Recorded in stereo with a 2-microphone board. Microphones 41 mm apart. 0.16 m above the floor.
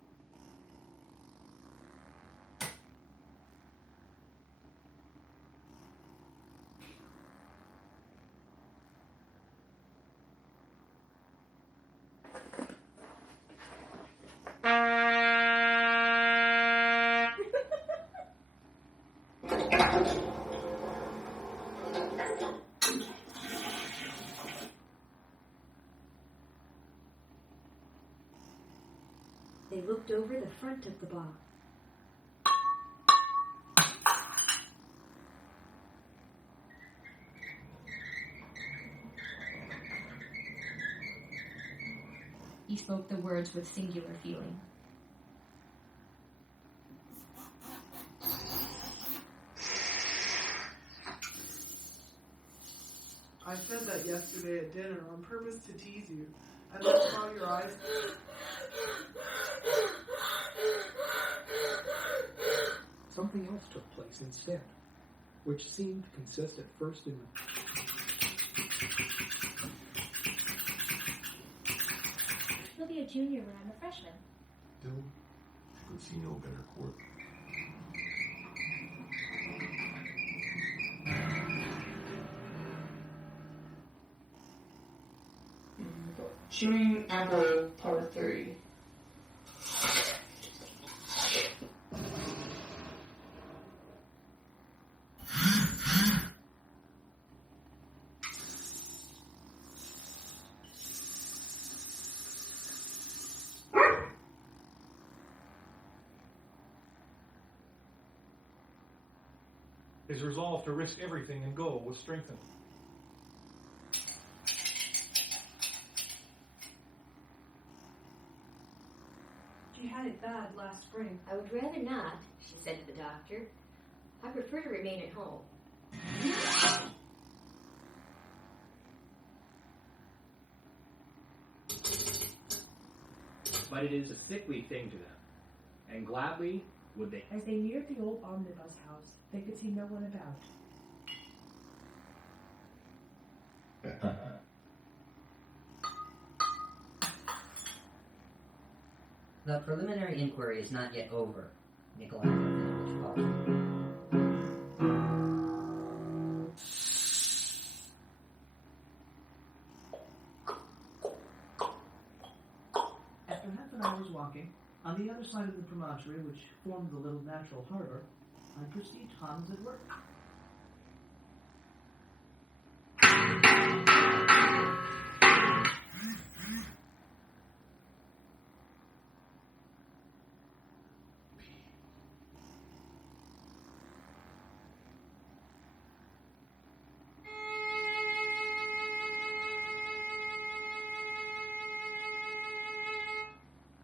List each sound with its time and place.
2.6 s tapping: 5° left (ahead or behind), 1.0 m
6.8 s whispering: 40° left (ahead or behind), 1.3 m
12.2 s footsteps: 75° left (ahead or behind), 0.7 m; by 14.5 s 20° left (ahead or behind), 2 m
14.6 s a trumpet: 10° right (ahead or behind), 1.1 m
17.4 s a giggle: 45° left (ahead or behind), 2 m
19.4 s a sliding door: 10° left (ahead or behind), 1.3 m
22.8 s a toilet flushing: 10° left (ahead or behind), 2 m
29.7 s a woman speaking: 20° left (ahead or behind), 1.9 m
32.5 s breaking glass: 45° left (ahead or behind), 0.7 m
36.7 s a squeak: 5° right (ahead or behind), 1.0 m
42.7 s a woman speaking: 20° left (ahead or behind), 1.1 m
46.9 s a squeak: 5° right (ahead or behind), 0.5 m
48.2 s snoring: 5° left (ahead or behind), 1.5 m
51.2 s a running tap: 35° left (ahead or behind), 1.9 m
53.4 s a woman speaking: centre (ahead or behind), 1.6 m
56.8 s breathing: 45° left (ahead or behind), 2.5 m
63.1 s a man speaking: 30° left (ahead or behind), 1.9 m
67.3 s scissors: 25° left (ahead or behind), 1.2 m
72.8 s a woman speaking: 15° left (ahead or behind), 1.3 m
74.8 s a man speaking: 10° left (ahead or behind), 1.7 m
77.0 s a squeak: 5° right (ahead or behind), 1.5 m
81.0 s knocking: 45° left (ahead or behind), 1.9 m
85.8 s chewing: centre (ahead or behind), 2 m
91.9 s a gunshot: 20° left (ahead or behind), 1.4 m
95.2 s a phone buzzing: 5° left (ahead or behind), 2 m
98.2 s a running tap: 10° left (ahead or behind), 1.5 m
103.7 s a dog barking: 45° left (ahead or behind), 2.0 m
110.1 s a man speaking: 40° left (ahead or behind), 1.3 m
113.9 s scissors: 25° left (ahead or behind), 1.5 m
119.7 s a woman speaking: 5° right (ahead or behind), 1.5 m
121.3 s a woman speaking: 35° left (ahead or behind), 1.9 m
125.9 s a zipper: 10° left (ahead or behind), 1.2 m
131.7 s a camera shutter: 20° left (ahead or behind), 2.5 m
133.7 s a man speaking: 25° left (ahead or behind), 1.2 m
137.3 s a woman speaking: 15° left (ahead or behind), 1.2 m
141.1 s a clink: 30° right (ahead or behind), 0.8 m
143.8 s laughter: 10° left (ahead or behind), 1.2 m
145.8 s breaking glass: 25° left (ahead or behind), 1.1 m
149.4 s a man speaking: 20° right (ahead or behind), 1.3 m
152.2 s a piano: 25° left (ahead or behind), 0.9 m
156.6 s a hiss: 10° right (ahead or behind), 1.3 m
159.9 s ticking: 25° left (ahead or behind), 1.5 m
163.3 s a man speaking: 30° left (ahead or behind), 1.2 m
169.9 s a whoosh: 40° left (ahead or behind), 1.1 m
173.0 s hammering: 25° right (ahead or behind), 0.7 m
175.8 s a phone buzzing: 80° left, 0.8 m
181.4 s whispering: 10° left (ahead or behind), 2.5 m
187.2 s a violin: 10° left (ahead or behind), 2.5 m